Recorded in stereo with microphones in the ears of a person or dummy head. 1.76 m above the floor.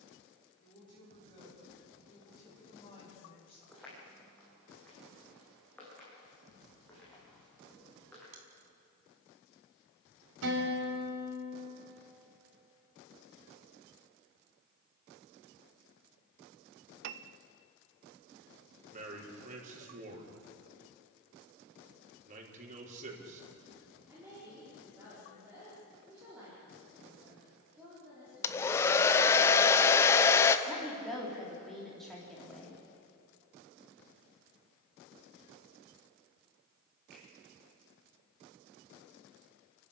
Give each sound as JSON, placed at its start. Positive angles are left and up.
{"t": 0.6, "sound": "a woman speaking", "side_deg": 25, "distance_m": 8.0}
{"t": 3.7, "sound": "footsteps", "side_deg": 5, "distance_m": 5.5}
{"t": 8.3, "sound": "chewing", "side_deg": -50, "distance_m": 1.1}
{"t": 10.4, "sound": "a guitar", "side_deg": -75, "distance_m": 3.5}
{"t": 17.0, "sound": "a piano", "side_deg": -65, "distance_m": 0.6}
{"t": 18.9, "sound": "a man speaking", "side_deg": -40, "distance_m": 4.5}
{"t": 24.1, "sound": "a woman speaking", "side_deg": -10, "distance_m": 5.5}
{"t": 28.4, "sound": "a hair dryer", "side_deg": 20, "distance_m": 0.9}
{"t": 30.7, "sound": "a woman speaking", "side_deg": 0, "distance_m": 4.0}
{"t": 37.1, "sound": "a finger snap", "side_deg": -50, "distance_m": 8.5}